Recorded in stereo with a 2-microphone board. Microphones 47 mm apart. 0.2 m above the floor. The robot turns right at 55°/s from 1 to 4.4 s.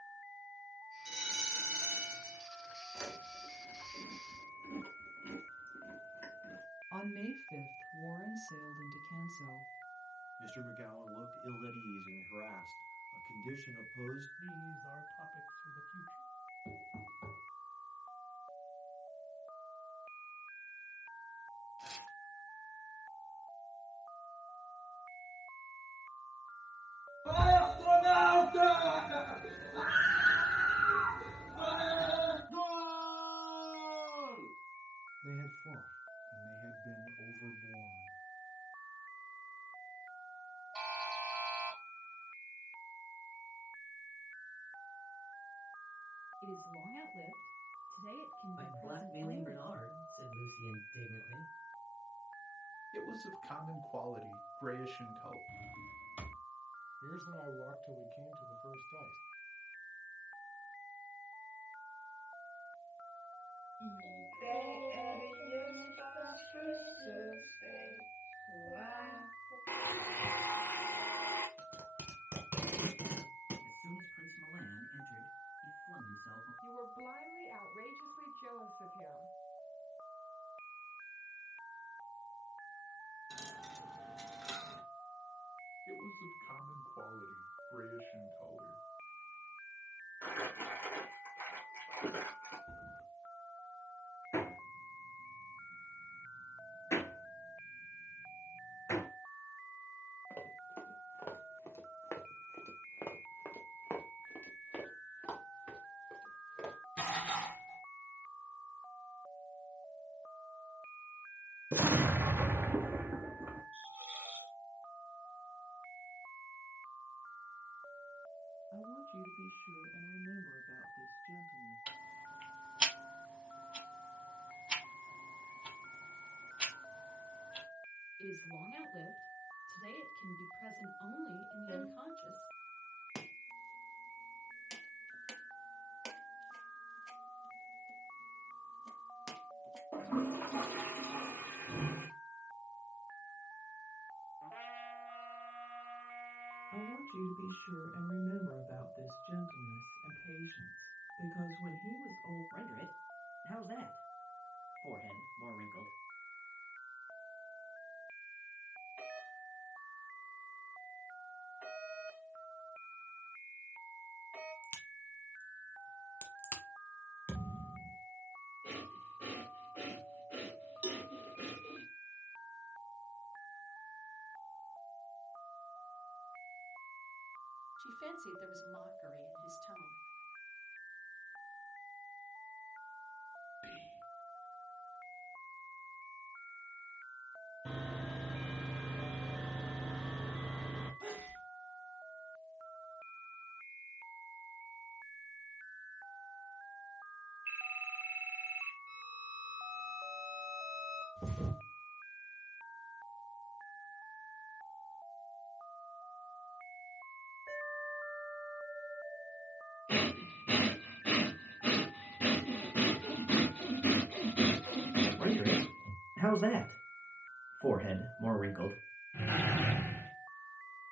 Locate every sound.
1.1 s a bell: 170° right, 2 m; by 2.4 s 95° right, 2 m
2.9 s chewing: 5° right (ahead or behind), 1.8 m; by 6.6 s 55° left (ahead or behind), 1.8 m
6.9 s a woman speaking: 15° left (ahead or behind), 1.0 m
10.4 s a man speaking: 15° right (ahead or behind), 1.3 m
14.4 s a woman speaking: 25° right (ahead or behind), 1.2 m
16.6 s knocking: 20° left (ahead or behind), 2 m
21.8 s tearing paper: 5° right (ahead or behind), 1.5 m
27.2 s a scream: 10° left (ahead or behind), 3 m
32.5 s a shout: 35° left (ahead or behind), 2 m
35.2 s a man speaking: 15° right (ahead or behind), 1.0 m
40.8 s a buzzer: 10° right (ahead or behind), 1.8 m
46.4 s a woman speaking: 40° left (ahead or behind), 1.6 m
48.6 s a man speaking: 45° left (ahead or behind), 2.5 m
52.9 s a man speaking: centre (ahead or behind), 1.1 m
55.5 s a drawer: 25° right (ahead or behind), 0.7 m
57.0 s a man speaking: 15° left (ahead or behind), 1.2 m
63.8 s singing: 45° left (ahead or behind), 3.5 m
69.7 s a blender: 50° left (ahead or behind), 0.5 m
71.6 s tape being pulled: 40° right (ahead or behind), 1.2 m
73.6 s a man speaking: 55° left (ahead or behind), 2.5 m
76.6 s a woman speaking: 30° left (ahead or behind), 1.1 m
83.3 s a dropped coin: 5° right (ahead or behind), 1.1 m
85.9 s a man speaking: 50° left (ahead or behind), 3 m
90.2 s crumpling: 50° left (ahead or behind), 2.5 m
92.7 s a thud: 20° left (ahead or behind), 2.0 m
94.3 s hammering: 75° left (ahead or behind), 0.8 m
100.3 s running footsteps: 30° left (ahead or behind), 1.4 m; by 106.8 s 20° left (ahead or behind), 2.5 m
107.0 s dishes clattering: 20° left (ahead or behind), 2.5 m
111.7 s an explosion: 50° right (ahead or behind), 0.6 m
113.7 s a hiss: 35° right (ahead or behind), 0.9 m
118.7 s a woman speaking: 50° left (ahead or behind), 1.5 m
121.9 s ticking: 20° right (ahead or behind), 0.9 m
128.2 s a woman speaking: 20° left (ahead or behind), 2 m
131.7 s a violin: 35° left (ahead or behind), 1.8 m
133.2 s chopping: 15° right (ahead or behind), 0.7 m
139.9 s a toilet flushing: 45° left (ahead or behind), 2.5 m
144.4 s a trumpet: 30° left (ahead or behind), 0.8 m
146.7 s a woman speaking: 50° left (ahead or behind), 2.5 m
152.5 s a man speaking: 45° left (ahead or behind), 1.4 m
159.0 s a doorbell: 20° right (ahead or behind), 2.0 m
164.6 s a crack: 30° left (ahead or behind), 0.7 m
167.3 s a thud: 45° left (ahead or behind), 1.1 m
168.6 s breathing: 50° left (ahead or behind), 3 m
170.8 s a cowbell: 40° right (ahead or behind), 0.8 m
177.8 s a woman speaking: centre (ahead or behind), 1.3 m
183.6 s whispering: 30° left (ahead or behind), 1.1 m
187.7 s sawing: 20° left (ahead or behind), 2 m
191.0 s a sneeze: 25° right (ahead or behind), 1.6 m
197.5 s a phone ringing: 50° right (ahead or behind), 1.0 m
198.9 s a violin: 35° right (ahead or behind), 1.5 m
201.2 s a thud: 10° left (ahead or behind), 1.6 m
207.5 s an alarm: 25° left (ahead or behind), 2 m
209.9 s breathing: 30° left (ahead or behind), 0.8 m
215.2 s a man speaking: 35° left (ahead or behind), 1.5 m
219.1 s a door slam: 55° left (ahead or behind), 1.6 m